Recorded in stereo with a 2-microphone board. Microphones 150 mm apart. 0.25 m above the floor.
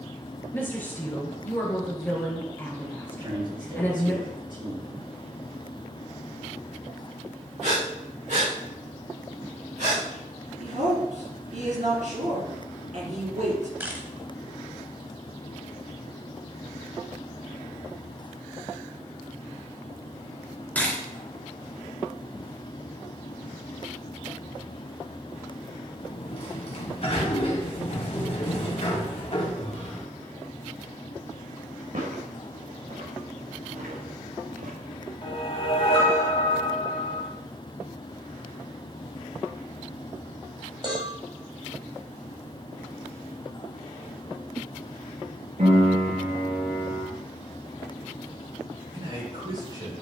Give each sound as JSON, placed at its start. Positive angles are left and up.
{"t": 0.5, "sound": "a woman speaking", "side_deg": 15, "distance_m": 3.0}
{"t": 3.1, "sound": "a man speaking", "side_deg": -35, "distance_m": 4.0}
{"t": 7.6, "sound": "breathing", "side_deg": -60, "distance_m": 4.5}
{"t": 10.6, "sound": "a woman speaking", "side_deg": -60, "distance_m": 3.0}
{"t": 13.8, "sound": "a camera shutter", "side_deg": -15, "distance_m": 1.2}
{"t": 20.8, "sound": "a camera shutter", "side_deg": 10, "distance_m": 2.5}
{"t": 26.0, "sound": "a sliding door", "side_deg": 45, "distance_m": 1.4}
{"t": 31.9, "sound": "footsteps", "side_deg": -70, "distance_m": 3.0}
{"t": 35.2, "sound": "a whoosh", "side_deg": 45, "distance_m": 1.6}
{"t": 40.8, "sound": "a cowbell", "side_deg": -30, "distance_m": 2.0}
{"t": 45.6, "sound": "a piano", "side_deg": -65, "distance_m": 4.5}
{"t": 48.9, "sound": "a man speaking", "side_deg": -30, "distance_m": 4.0}